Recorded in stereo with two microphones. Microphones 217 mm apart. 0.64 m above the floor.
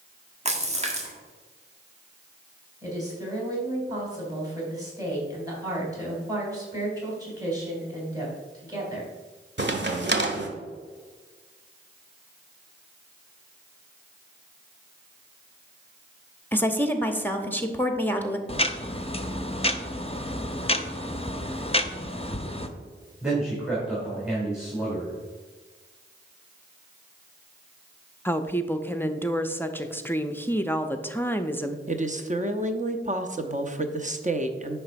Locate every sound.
0.5 s a splash: 30° right (ahead or behind), 1.4 m
2.8 s a woman speaking: 15° right (ahead or behind), 3.5 m
9.6 s a crack: 55° right (ahead or behind), 1.1 m
16.5 s a woman speaking: 10° left (ahead or behind), 0.9 m
18.5 s ticking: 25° left (ahead or behind), 0.6 m
23.2 s a man speaking: 5° right (ahead or behind), 2.5 m
28.2 s a woman speaking: 10° left (ahead or behind), 0.5 m
31.9 s a woman speaking: 35° right (ahead or behind), 0.8 m